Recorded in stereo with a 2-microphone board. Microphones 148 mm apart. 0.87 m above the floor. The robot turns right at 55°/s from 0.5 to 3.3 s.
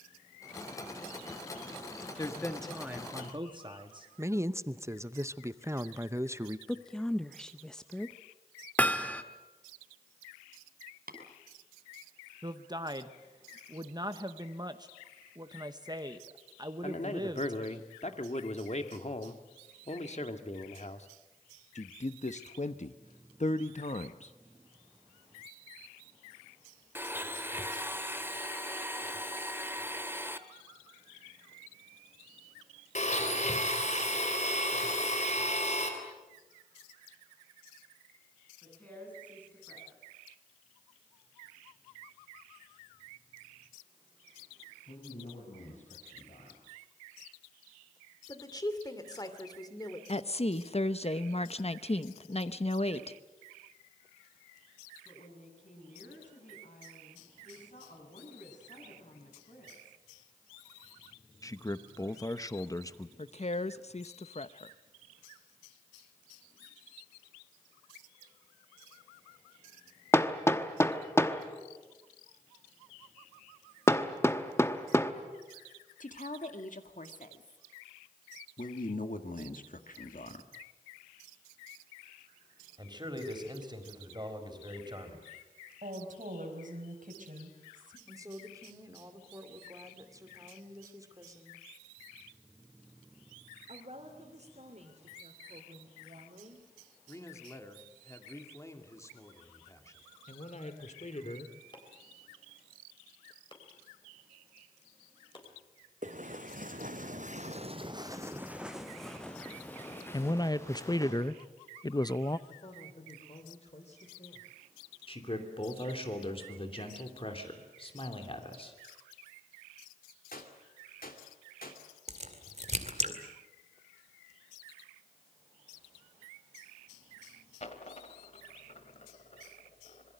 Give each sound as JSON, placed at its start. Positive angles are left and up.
{"t": 2.2, "sound": "a man speaking", "azimuth_deg": 155, "distance_m": 1.3}
{"t": 4.2, "sound": "a man speaking", "side_deg": -20, "distance_m": 0.7}
{"t": 6.7, "sound": "a woman speaking", "side_deg": 5, "distance_m": 0.7}
{"t": 8.8, "sound": "hammering", "side_deg": 10, "distance_m": 0.9}
{"t": 11.1, "sound": "tapping", "side_deg": -85, "distance_m": 5.5}
{"t": 12.4, "sound": "a man speaking", "side_deg": -30, "distance_m": 1.0}
{"t": 16.8, "sound": "a man speaking", "side_deg": 50, "distance_m": 1.7}
{"t": 21.8, "sound": "a man speaking", "side_deg": 50, "distance_m": 0.8}
{"t": 26.9, "sound": "a blender", "side_deg": -15, "distance_m": 1.1}
{"t": 33.0, "sound": "a blender", "side_deg": 55, "distance_m": 3.5}
{"t": 38.6, "sound": "a woman speaking", "side_deg": 10, "distance_m": 10.0}
{"t": 44.9, "sound": "a man speaking", "side_deg": 55, "distance_m": 6.5}
{"t": 48.3, "sound": "a woman speaking", "side_deg": 25, "distance_m": 2.5}
{"t": 50.1, "sound": "a woman speaking", "side_deg": 45, "distance_m": 0.9}
{"t": 55.0, "sound": "a woman speaking", "side_deg": 55, "distance_m": 7.0}
{"t": 61.4, "sound": "a man speaking", "side_deg": 20, "distance_m": 0.9}
{"t": 63.2, "sound": "a woman speaking", "side_deg": 45, "distance_m": 0.6}
{"t": 70.1, "sound": "hammering", "side_deg": 15, "distance_m": 1.0}
{"t": 76.0, "sound": "a woman speaking", "side_deg": 60, "distance_m": 2.0}
{"t": 78.6, "sound": "a man speaking", "side_deg": 65, "distance_m": 2.0}
{"t": 82.8, "sound": "a man speaking", "side_deg": -30, "distance_m": 4.0}
{"t": 85.8, "sound": "a woman speaking", "side_deg": -60, "distance_m": 4.5}
{"t": 88.1, "sound": "a woman speaking", "side_deg": -20, "distance_m": 3.0}
{"t": 93.7, "sound": "a woman speaking", "side_deg": -50, "distance_m": 3.0}
{"t": 97.1, "sound": "a man speaking", "side_deg": 20, "distance_m": 2.5}
{"t": 100.3, "sound": "a man speaking", "side_deg": 50, "distance_m": 2.0}
{"t": 101.7, "sound": "chopping", "side_deg": 30, "distance_m": 4.0}
{"t": 106.0, "sound": "footsteps", "side_deg": -60, "distance_m": 2.5}
{"t": 110.1, "sound": "a man speaking", "side_deg": 25, "distance_m": 0.6}
{"t": 112.5, "sound": "a man speaking", "side_deg": 45, "distance_m": 3.0}
{"t": 115.1, "sound": "a man speaking", "side_deg": 40, "distance_m": 3.0}
{"t": 120.3, "sound": "a gunshot", "side_deg": 75, "distance_m": 2.5}
{"t": 122.1, "sound": "a crack", "side_deg": -50, "distance_m": 2.0}
{"t": 127.6, "sound": "a dropped coin", "side_deg": 50, "distance_m": 1.8}